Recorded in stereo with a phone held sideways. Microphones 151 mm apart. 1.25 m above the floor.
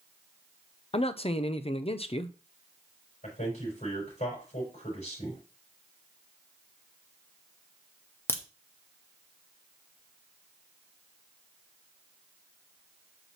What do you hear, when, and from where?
0.9 s a man speaking: 40° left (ahead or behind), 0.5 m
3.2 s a man speaking: 60° left (ahead or behind), 4.5 m
8.3 s a crack: 15° left (ahead or behind), 0.9 m